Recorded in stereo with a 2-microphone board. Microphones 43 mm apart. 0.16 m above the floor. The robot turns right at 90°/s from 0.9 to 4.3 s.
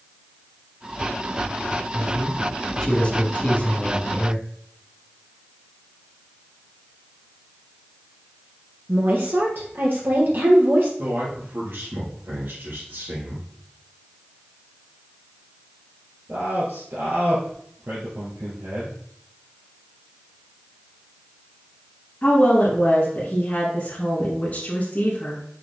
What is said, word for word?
Mm-hmm. She was been teasing around here. Moissart? I exclaimed and voiced. Though I prefer to smoke things just the same. Stop, stop, cried the pumpkin head. How well it was that he had this home in which to receive her.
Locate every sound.
1.9 s a man speaking: 55° right, 1.6 m; by 4.5 s 160° left, 1.6 m
8.9 s a woman speaking: 60° right (ahead or behind), 3 m
11.0 s a man speaking: 65° right (ahead or behind), 4 m
16.3 s a man speaking: 65° right (ahead or behind), 2.5 m
22.2 s a woman speaking: 35° left (ahead or behind), 2 m